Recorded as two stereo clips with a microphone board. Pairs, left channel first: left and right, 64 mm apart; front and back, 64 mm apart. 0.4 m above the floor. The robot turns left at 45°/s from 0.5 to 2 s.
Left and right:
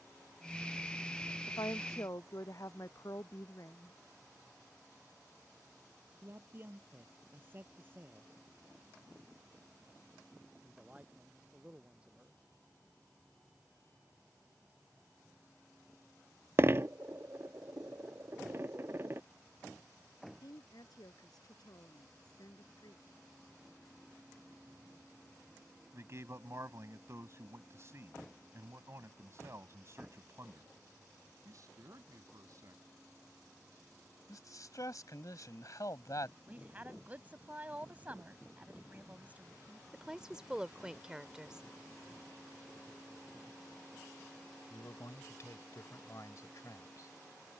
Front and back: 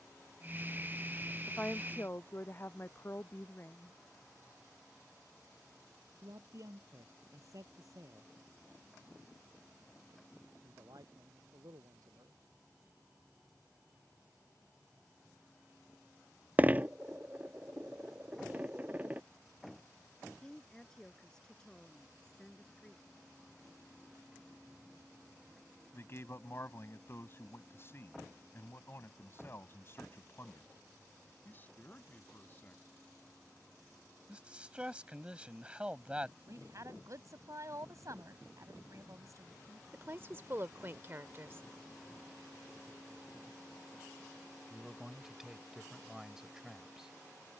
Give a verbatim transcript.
If I am killed, do I have my pearl bead ring? Drop the uncooked and set the sail. Leave a light on the little ones of Earth. King Antiochus to Ptolemy, send a shriek. They gave up marveling at those who went to sea, and went on it themselves in search of plunder. You scared me for a second. This distressed condition held that we'd had a good supply all the summer, added agreeable Mister Wheaton. The place was full of quaint characters. We were going to take different lines of tramps.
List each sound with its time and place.
1.5 s a woman speaking: 80° left; by 4.0 s 55° left
6.2 s a man speaking: 145° right
10.6 s a man speaking: 160° right
16.6 s a dropped coin: 125° right
20.4 s a woman speaking: 80° left
25.9 s a man speaking: 50° right
31.4 s a man speaking: 60° right
34.3 s a man speaking: 110° left
36.5 s a woman speaking: 155° right
39.9 s a woman speaking: 160° right
44.7 s a man speaking: 100° left